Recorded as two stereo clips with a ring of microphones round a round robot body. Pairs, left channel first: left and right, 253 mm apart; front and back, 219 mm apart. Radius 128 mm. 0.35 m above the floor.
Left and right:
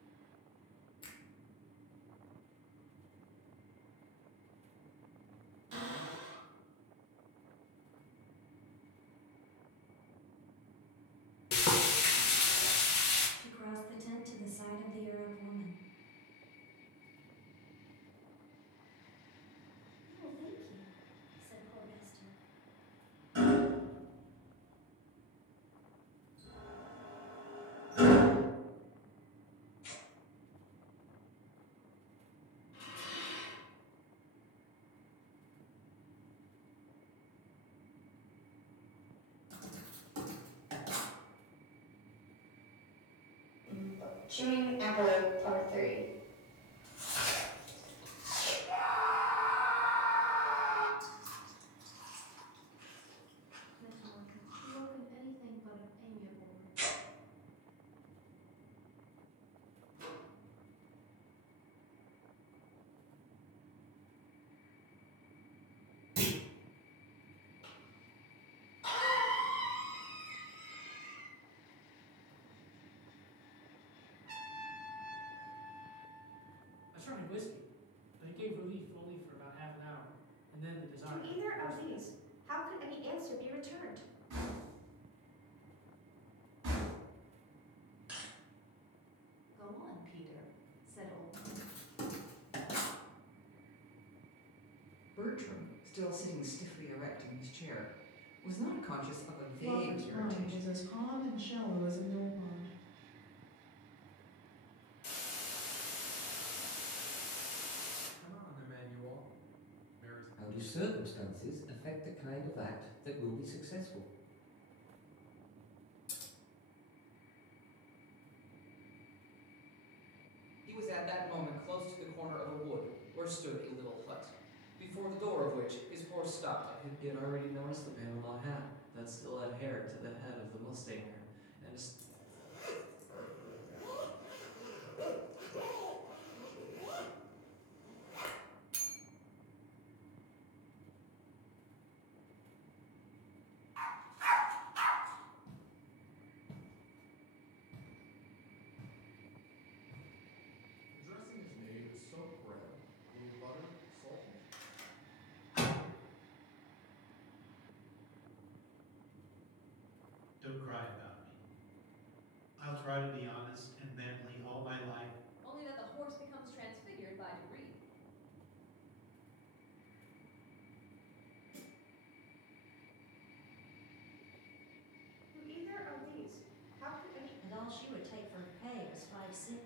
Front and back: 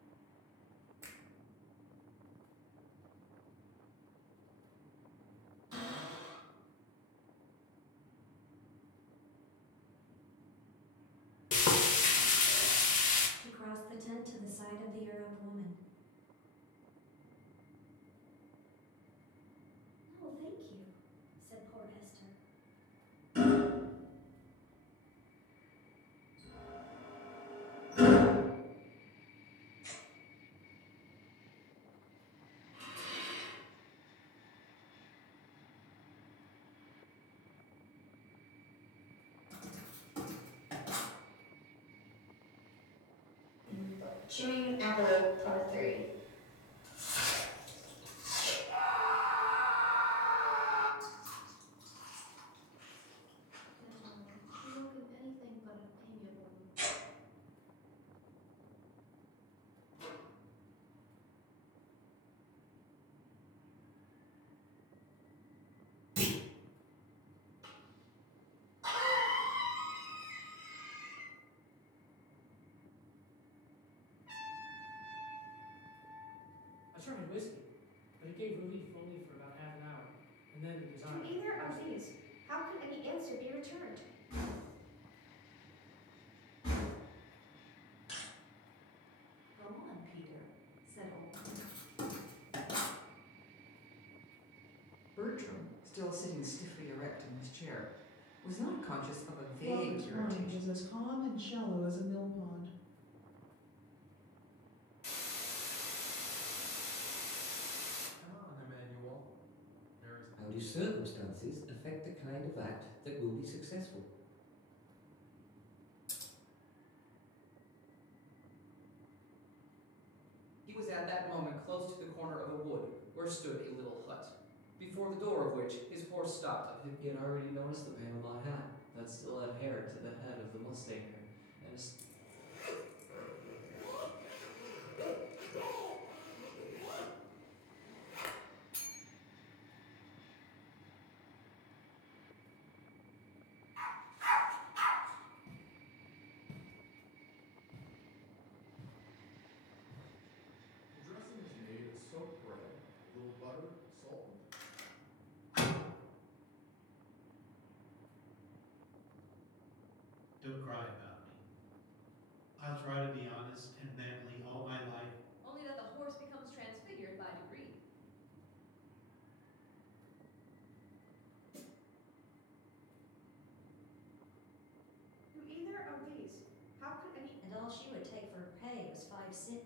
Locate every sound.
1.0 s a finger snap: 125° left, 0.6 m
5.7 s a cupboard door: 105° right, 1.4 m
11.5 s frying: 50° left, 0.6 m
13.4 s a woman speaking: 135° right, 1.6 m
20.1 s a woman speaking: 120° right, 1.7 m
23.4 s hammering: 130° right, 1.4 m
29.8 s tearing paper: 75° left, 1.1 m
32.7 s dishes clattering: 125° left, 0.9 m
39.5 s writing: 85° right, 1.6 m
43.7 s chewing: 10° left, 1.5 m
48.7 s a scream: 160° left, 0.9 m
51.0 s chewing: 50° right, 1.7 m
53.8 s a woman speaking: 105° right, 1.3 m
56.8 s tearing paper: 120° right, 1.3 m
60.0 s a microwave: 45° right, 0.8 m
66.2 s a clunk: 140° right, 0.9 m
67.6 s a cough: 125° left, 1.0 m
74.3 s a trumpet: 95° right, 0.9 m
76.9 s a man speaking: 105° right, 1.9 m
81.1 s a woman speaking: 115° right, 1.5 m
84.3 s knocking: 70° right, 1.8 m
88.1 s a camera shutter: 10° right, 1.2 m
89.6 s a woman speaking: straight ahead, 1.1 m
91.3 s writing: 50° left, 1.4 m
95.2 s a woman speaking: 65° left, 0.9 m
99.6 s a woman speaking: 120° right, 2.0 m
105.0 s a hiss: 45° left, 1.2 m
108.2 s a man speaking: 115° right, 1.3 m
110.4 s a man speaking: 50° left, 1.4 m
116.1 s scissors: 75° left, 1.1 m
120.7 s a man speaking: 140° right, 1.0 m
127.0 s a man speaking: 115° right, 1.3 m
132.0 s a zipper: 20° left, 0.6 m
138.7 s a bell: 85° right, 0.8 m
143.8 s a dog barking: 125° right, 0.8 m
145.5 s footsteps: 60° left, 0.8 m; by 150.2 s 75° right, 1.9 m
150.9 s a man speaking: 70° right, 0.9 m
154.5 s a rattle: 25° left, 0.9 m
160.4 s a man speaking: 75° right, 1.9 m
165.4 s a woman speaking: 30° left, 1.7 m
171.5 s a snare drum: 130° right, 1.9 m
175.3 s a woman speaking: 150° right, 1.1 m
177.4 s a woman speaking: 45° left, 1.0 m